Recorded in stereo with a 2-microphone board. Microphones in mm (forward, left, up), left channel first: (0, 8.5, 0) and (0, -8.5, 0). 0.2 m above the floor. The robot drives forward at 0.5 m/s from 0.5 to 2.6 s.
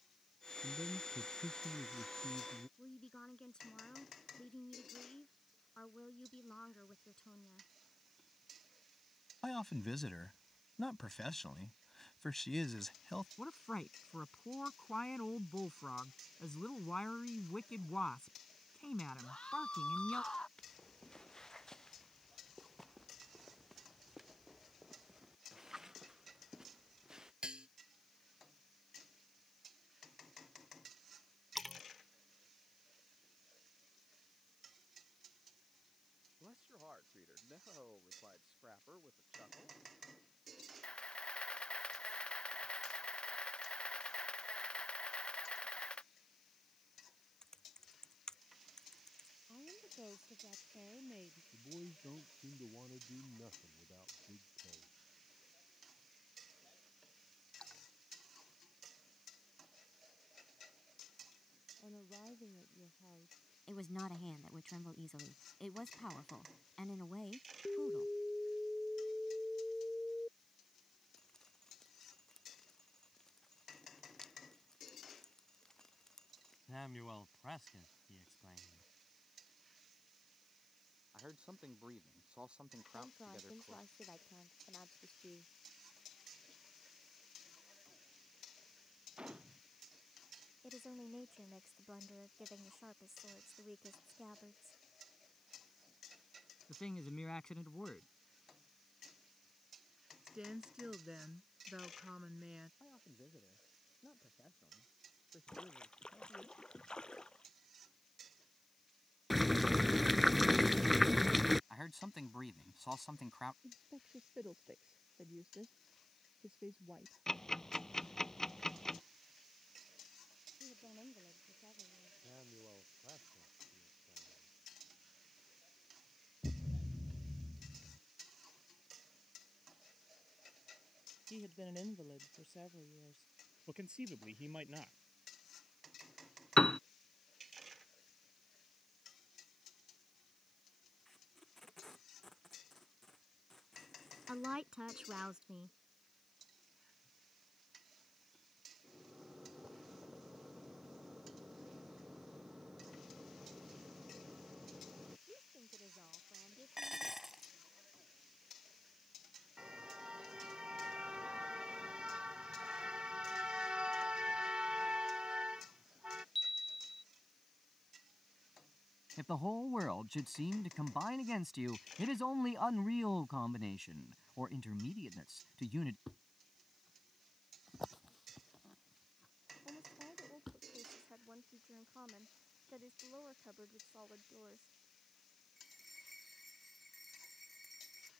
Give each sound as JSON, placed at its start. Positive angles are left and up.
{"t": 0.6, "sound": "a man speaking", "side_deg": 45}
{"t": 2.8, "sound": "a woman speaking", "side_deg": 50}
{"t": 9.4, "sound": "a man speaking", "side_deg": 15}
{"t": 13.4, "sound": "a woman speaking", "side_deg": 40}
{"t": 19.2, "sound": "a scream", "side_deg": 65}
{"t": 20.6, "sound": "footsteps", "side_deg": 45}
{"t": 27.4, "sound": "dishes clattering", "side_deg": -65}
{"t": 31.6, "sound": "a splash", "side_deg": 10}
{"t": 36.4, "sound": "a man speaking", "side_deg": -35}
{"t": 40.8, "sound": "a camera shutter", "side_deg": 85}
{"t": 47.4, "sound": "typing on a keyboard", "side_deg": 35}
{"t": 49.5, "sound": "a woman speaking", "side_deg": -30}
{"t": 51.5, "sound": "a man speaking", "side_deg": -55}
{"t": 57.6, "sound": "a splash", "side_deg": 55}
{"t": 61.8, "sound": "a woman speaking", "side_deg": 65}
{"t": 63.7, "sound": "a woman speaking", "side_deg": 30}
{"t": 67.7, "sound": "an alarm", "side_deg": 20}
{"t": 71.1, "sound": "dripping", "side_deg": 25}
{"t": 76.7, "sound": "a man speaking", "side_deg": 10}
{"t": 81.1, "sound": "a man speaking", "side_deg": -80}
{"t": 82.9, "sound": "a woman speaking", "side_deg": 45}
{"t": 89.2, "sound": "a gunshot", "side_deg": -85}
{"t": 90.6, "sound": "a woman speaking", "side_deg": -10}
{"t": 96.7, "sound": "a man speaking", "side_deg": 45}
{"t": 100.2, "sound": "a woman speaking", "side_deg": -45}
{"t": 102.8, "sound": "a man speaking", "side_deg": 75}
{"t": 105.5, "sound": "a splash", "side_deg": 55}
{"t": 109.3, "sound": "boiling", "side_deg": 5}
{"t": 111.7, "sound": "a man speaking", "side_deg": -5}
{"t": 113.6, "sound": "a woman speaking", "side_deg": -55}
{"t": 117.3, "sound": "ticking", "side_deg": 35}
{"t": 120.6, "sound": "a woman speaking", "side_deg": 15}
{"t": 122.2, "sound": "a man speaking", "side_deg": -80}
{"t": 126.4, "sound": "a thud", "side_deg": -75}
{"t": 131.3, "sound": "a woman speaking", "side_deg": 5}
{"t": 133.7, "sound": "a man speaking", "side_deg": -65}
{"t": 136.6, "sound": "a piano", "side_deg": 55}
{"t": 141.1, "sound": "tape being pulled", "side_deg": 15}
{"t": 144.3, "sound": "a woman speaking", "side_deg": -55}
{"t": 148.8, "sound": "a microwave", "side_deg": -55}
{"t": 155.3, "sound": "a woman speaking", "side_deg": -20}
{"t": 156.8, "sound": "dishes clattering", "side_deg": -10}
{"t": 159.6, "sound": "a car horn", "side_deg": -60}
{"t": 166.3, "sound": "a chime", "side_deg": -5}
{"t": 169.2, "sound": "a man speaking", "side_deg": -15}
{"t": 176.1, "sound": "a thud", "side_deg": 0}
{"t": 179.7, "sound": "a woman speaking", "side_deg": -85}
{"t": 185.6, "sound": "a bell", "side_deg": 5}